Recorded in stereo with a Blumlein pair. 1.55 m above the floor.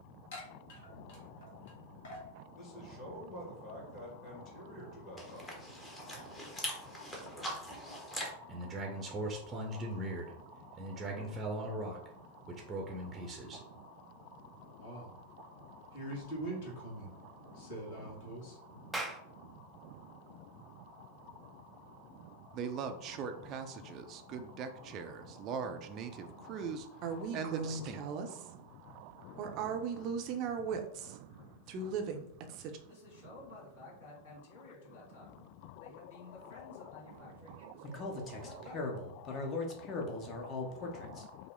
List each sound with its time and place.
0.3 s a chime: 55° left, 1.8 m
2.5 s a man speaking: 35° left, 2.5 m
5.2 s chewing: 15° left, 1.2 m
8.5 s a man speaking: 20° right, 0.8 m
14.8 s a man speaking: 50° left, 2.5 m
18.9 s a clap: 5° right, 0.6 m
22.5 s a man speaking: 35° right, 0.6 m
27.0 s a woman speaking: 40° right, 0.7 m
32.9 s a man speaking: 55° left, 2 m
37.8 s a man speaking: 30° left, 1.1 m